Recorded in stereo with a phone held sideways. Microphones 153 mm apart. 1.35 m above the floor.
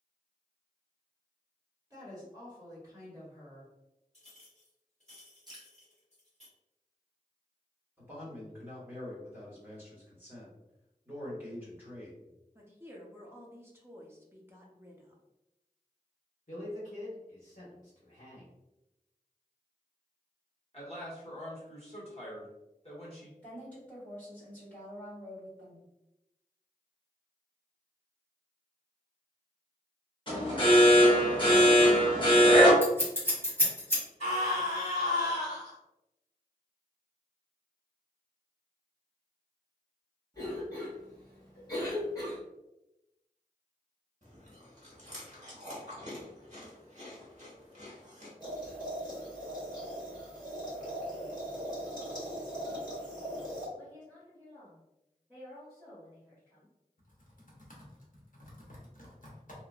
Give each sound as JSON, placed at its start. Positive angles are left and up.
{"t": 1.9, "sound": "a woman speaking", "side_deg": -20, "distance_m": 1.5}
{"t": 4.1, "sound": "a clink", "side_deg": 50, "distance_m": 1.5}
{"t": 5.5, "sound": "dripping", "side_deg": -25, "distance_m": 0.8}
{"t": 8.0, "sound": "a man speaking", "side_deg": -15, "distance_m": 1.5}
{"t": 12.6, "sound": "a woman speaking", "side_deg": -15, "distance_m": 0.6}
{"t": 16.5, "sound": "a man speaking", "side_deg": 60, "distance_m": 1.2}
{"t": 20.7, "sound": "a man speaking", "side_deg": 40, "distance_m": 1.6}
{"t": 23.4, "sound": "a woman speaking", "side_deg": 10, "distance_m": 1.9}
{"t": 30.3, "sound": "an alarm", "side_deg": 35, "distance_m": 1.0}
{"t": 32.8, "sound": "scissors", "side_deg": 15, "distance_m": 1.4}
{"t": 34.2, "sound": "a scream", "side_deg": 50, "distance_m": 1.6}
{"t": 40.3, "sound": "a cough", "side_deg": 25, "distance_m": 1.3}
{"t": 44.2, "sound": "chewing", "side_deg": -55, "distance_m": 1.1}
{"t": 48.4, "sound": "boiling", "side_deg": 25, "distance_m": 1.9}
{"t": 53.8, "sound": "a woman speaking", "side_deg": 0, "distance_m": 1.4}
{"t": 57.0, "sound": "typing on a keyboard", "side_deg": 60, "distance_m": 0.8}